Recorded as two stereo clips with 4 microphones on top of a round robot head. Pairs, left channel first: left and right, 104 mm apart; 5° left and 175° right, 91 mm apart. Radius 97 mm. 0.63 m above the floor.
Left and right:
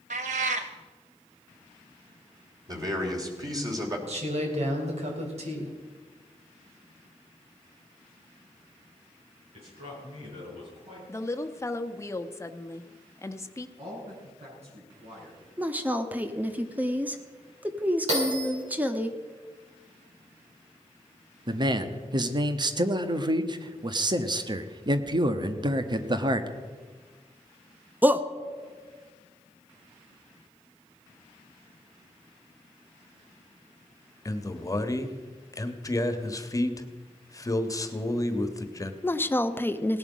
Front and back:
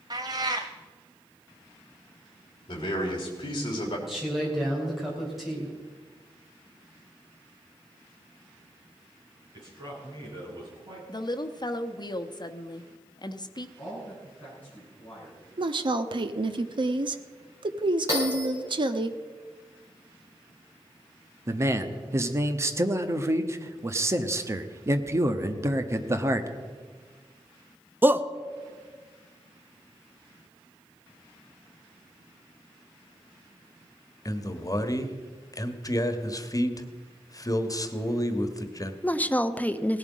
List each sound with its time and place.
0.1 s a cat meowing: 110° right, 0.6 m
2.7 s a man speaking: 40° right, 3 m
4.1 s a woman speaking: 85° right, 3.5 m
9.5 s a man speaking: 125° right, 8.5 m
11.1 s a woman speaking: 30° left, 1.0 m
13.8 s a man speaking: 70° right, 7.5 m
15.6 s a woman speaking: 160° right, 0.9 m
18.1 s a bell: 110° right, 7 m
21.5 s a man speaking: 125° right, 1.0 m
28.0 s a shout: 140° right, 0.6 m
34.2 s a man speaking: 40° left, 1.4 m
39.0 s a woman speaking: 55° left, 0.8 m